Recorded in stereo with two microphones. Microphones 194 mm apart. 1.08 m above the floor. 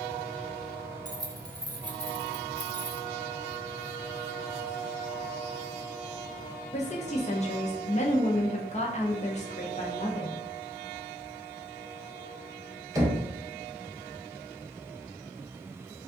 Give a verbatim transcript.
For sixty centuries, men and women have got out of their scrape by loving.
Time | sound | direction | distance
1.1 | keys jangling | 20° right (ahead or behind) | 0.7 m
6.7 | a woman speaking | 40° left (ahead or behind) | 0.7 m
12.9 | knocking | 20° right (ahead or behind) | 1.0 m